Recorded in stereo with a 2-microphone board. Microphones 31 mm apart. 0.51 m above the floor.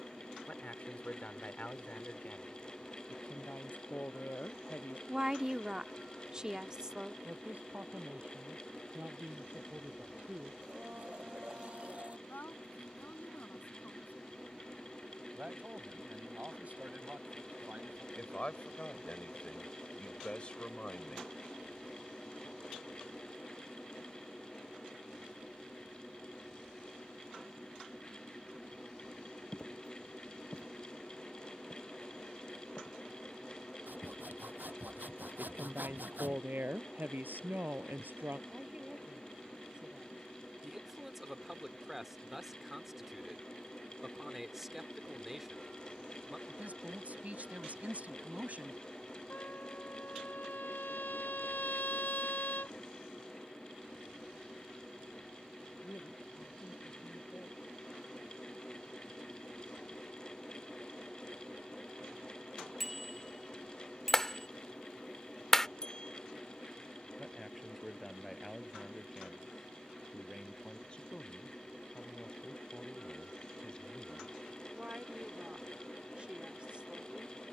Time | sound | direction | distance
0.5 | a man speaking | 50° left (ahead or behind) | ?
3.1 | a woman speaking | 75° left (ahead or behind) | ?
5.1 | a woman speaking | 25° right (ahead or behind) | ?
7.2 | a man speaking | 55° right (ahead or behind) | ?
10.6 | a blender | 50° right (ahead or behind) | ?
12.3 | a woman speaking | 75° left (ahead or behind) | ?
15.3 | a man speaking | 55° right (ahead or behind) | ?
18.1 | a man speaking | 40° left (ahead or behind) | ?
29.5 | footsteps | 30° left (ahead or behind) | ?
33.9 | sawing | 90° right | ?
35.4 | a woman speaking | 80° right | ?
38.5 | a woman speaking | 30° right (ahead or behind) | ?
40.6 | a man speaking | 10° right (ahead or behind) | ?
46.5 | a woman speaking | 55° right (ahead or behind) | ?
49.3 | a trumpet | 80° left | ?
55.8 | a woman speaking | 80° left | ?
62.8 | a bicycle bell | 5° right (ahead or behind) | ?
64.1 | a clap | 15° left (ahead or behind) | ?
65.8 | a bell | 30° left (ahead or behind) | ?
67.2 | a man speaking | 10° left (ahead or behind) | ?
70.9 | a man speaking | 30° left (ahead or behind) | ?
74.7 | a woman speaking | 40° right (ahead or behind) | ?